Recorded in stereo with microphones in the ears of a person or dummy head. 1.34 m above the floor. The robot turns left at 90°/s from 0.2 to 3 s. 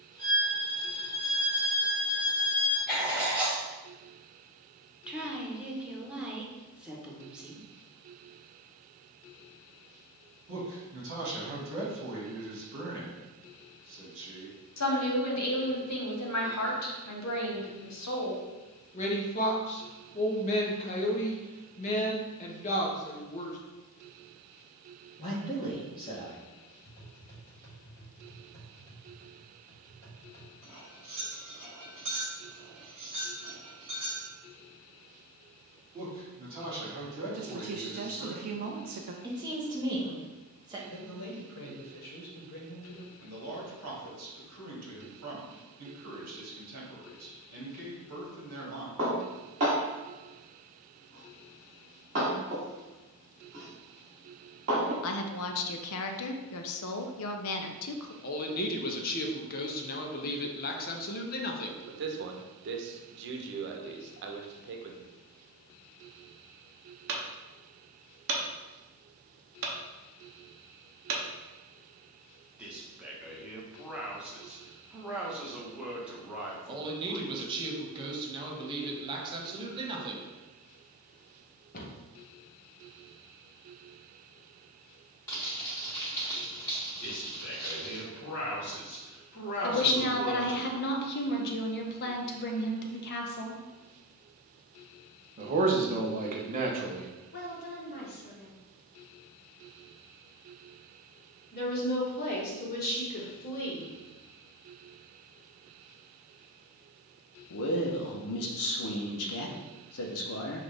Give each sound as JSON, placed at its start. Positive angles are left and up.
{"t": 0.2, "sound": "a violin", "azimuth_deg": -100, "distance_m": 1.4}
{"t": 2.9, "sound": "writing", "side_deg": 0, "distance_m": 1.4}
{"t": 5.1, "sound": "a woman speaking", "side_deg": -10, "distance_m": 1.0}
{"t": 10.5, "sound": "a man speaking", "side_deg": -55, "distance_m": 1.8}
{"t": 14.8, "sound": "a woman speaking", "side_deg": 80, "distance_m": 1.2}
{"t": 18.9, "sound": "a woman speaking", "side_deg": 35, "distance_m": 0.9}
{"t": 25.2, "sound": "a man speaking", "side_deg": 20, "distance_m": 1.1}
{"t": 26.8, "sound": "tapping", "side_deg": 10, "distance_m": 1.5}
{"t": 30.6, "sound": "cutlery clinking", "side_deg": -35, "distance_m": 2.0}
{"t": 35.9, "sound": "a man speaking", "side_deg": -20, "distance_m": 2.0}
{"t": 37.3, "sound": "a woman speaking", "side_deg": -40, "distance_m": 0.5}
{"t": 39.2, "sound": "a woman speaking", "side_deg": -15, "distance_m": 0.9}
{"t": 40.9, "sound": "a man speaking", "side_deg": 75, "distance_m": 1.2}
{"t": 43.2, "sound": "a man speaking", "side_deg": -65, "distance_m": 1.3}
{"t": 49.0, "sound": "dishes clattering", "side_deg": -30, "distance_m": 2.0}
{"t": 55.0, "sound": "a woman speaking", "side_deg": 75, "distance_m": 0.6}
{"t": 58.2, "sound": "a man speaking", "side_deg": 45, "distance_m": 0.6}
{"t": 61.9, "sound": "a man speaking", "side_deg": -65, "distance_m": 0.8}
{"t": 67.1, "sound": "a clunk", "side_deg": -55, "distance_m": 0.7}
{"t": 72.6, "sound": "a man speaking", "side_deg": 0, "distance_m": 1.1}
{"t": 76.7, "sound": "a man speaking", "side_deg": -30, "distance_m": 1.1}
{"t": 81.7, "sound": "a cupboard door", "side_deg": 40, "distance_m": 1.0}
{"t": 85.3, "sound": "crumpling", "side_deg": 10, "distance_m": 1.5}
{"t": 87.0, "sound": "a man speaking", "side_deg": 55, "distance_m": 1.5}
{"t": 89.6, "sound": "a woman speaking", "side_deg": 50, "distance_m": 0.8}
{"t": 95.4, "sound": "a man speaking", "side_deg": -35, "distance_m": 0.8}
{"t": 97.3, "sound": "a woman speaking", "side_deg": 45, "distance_m": 1.3}
{"t": 101.5, "sound": "a woman speaking", "side_deg": 45, "distance_m": 1.7}
{"t": 107.5, "sound": "a man speaking", "side_deg": 85, "distance_m": 0.7}